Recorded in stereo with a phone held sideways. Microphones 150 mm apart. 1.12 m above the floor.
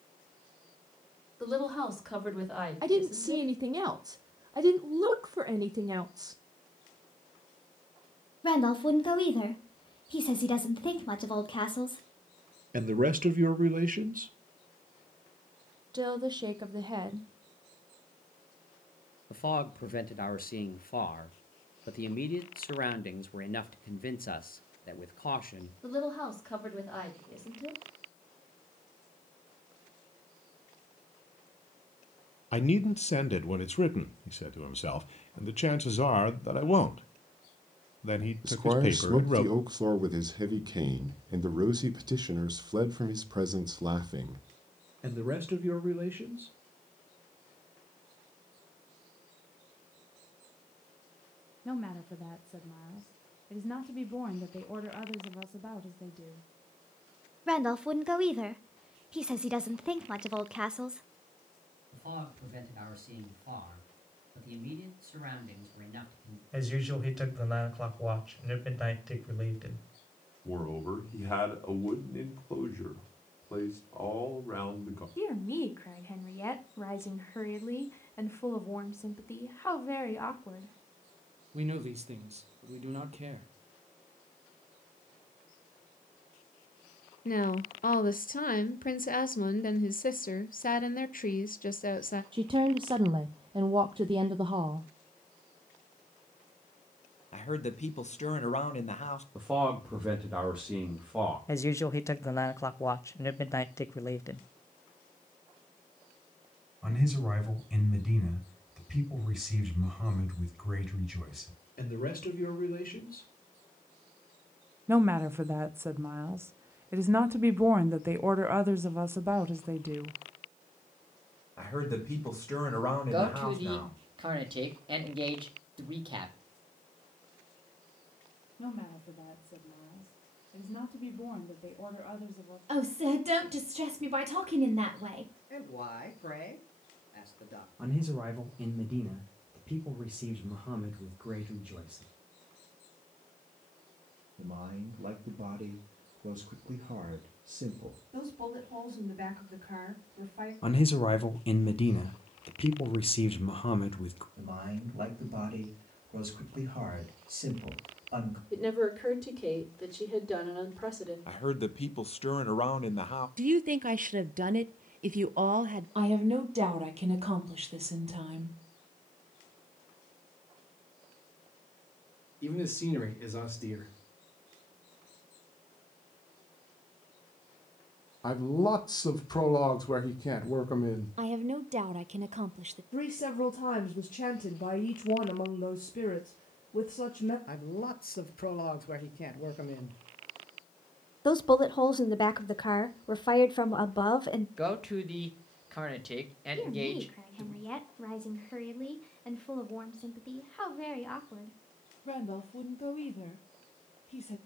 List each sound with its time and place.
1.4 s a woman speaking: centre (ahead or behind), 4 m; by 3.5 s 10° right (ahead or behind), 3 m
2.8 s a woman speaking: 25° right (ahead or behind), 0.6 m
8.4 s a woman speaking: 30° left (ahead or behind), 1.5 m
12.7 s a man speaking: 65° right (ahead or behind), 1.0 m
15.9 s a woman speaking: 30° right (ahead or behind), 0.9 m
19.3 s a man speaking: 75° left (ahead or behind), 0.7 m
25.8 s a woman speaking: 10° left (ahead or behind), 3 m
32.5 s a man speaking: 45° left (ahead or behind), 0.8 m
38.4 s a man speaking: 30° right (ahead or behind), 0.8 m
45.0 s a man speaking: 15° right (ahead or behind), 1.0 m
51.6 s a woman speaking: 5° left (ahead or behind), 1.1 m
57.5 s a woman speaking: 5° right (ahead or behind), 0.7 m
61.9 s a man speaking: 75° right (ahead or behind), 4 m
66.5 s a man speaking: centre (ahead or behind), 4 m
70.5 s a man speaking: 15° left (ahead or behind), 2.5 m
75.2 s a woman speaking: 15° left (ahead or behind), 1.5 m
81.5 s a man speaking: 45° right (ahead or behind), 1.2 m
87.2 s a woman speaking: 65° left (ahead or behind), 0.8 m
92.3 s a woman speaking: 35° right (ahead or behind), 0.6 m
97.3 s a man speaking: 50° left (ahead or behind), 1.0 m
99.3 s a man speaking: 5° right (ahead or behind), 1.8 m
101.5 s a man speaking: 20° left (ahead or behind), 0.6 m
106.8 s a man speaking: centre (ahead or behind), 4 m
111.8 s a man speaking: 75° left (ahead or behind), 3 m
114.9 s a woman speaking: 15° right (ahead or behind), 0.8 m
121.6 s a man speaking: 15° left (ahead or behind), 2.5 m
123.1 s a man speaking: 35° right (ahead or behind), 2 m
128.6 s a woman speaking: 40° left (ahead or behind), 2.5 m
132.7 s a woman speaking: 45° right (ahead or behind), 2 m
135.5 s a man speaking: 85° left, 1.8 m
137.8 s a man speaking: 10° right (ahead or behind), 1.3 m
144.4 s a man speaking: 65° right (ahead or behind), 1.5 m
148.1 s a woman speaking: 70° right (ahead or behind), 3.5 m
150.6 s a man speaking: 40° left (ahead or behind), 1.0 m
154.4 s a man speaking: 75° right (ahead or behind), 3.5 m
158.5 s a woman speaking: centre (ahead or behind), 4 m
161.3 s a man speaking: 45° left (ahead or behind), 0.7 m
163.4 s a woman speaking: 65° right (ahead or behind), 0.5 m
165.9 s a woman speaking: 45° right (ahead or behind), 1.8 m
172.4 s a man speaking: 15° left (ahead or behind), 3 m
178.2 s a man speaking: 25° left (ahead or behind), 1.3 m
181.2 s a woman speaking: 50° right (ahead or behind), 0.5 m
182.9 s a woman speaking: 65° left (ahead or behind), 1.1 m
187.5 s a man speaking: 75° left (ahead or behind), 1.1 m
191.2 s a woman speaking: 30° left (ahead or behind), 0.7 m
194.6 s a man speaking: centre (ahead or behind), 1.8 m
196.5 s a woman speaking: 5° left (ahead or behind), 1.4 m
202.1 s a woman speaking: 45° left (ahead or behind), 1.0 m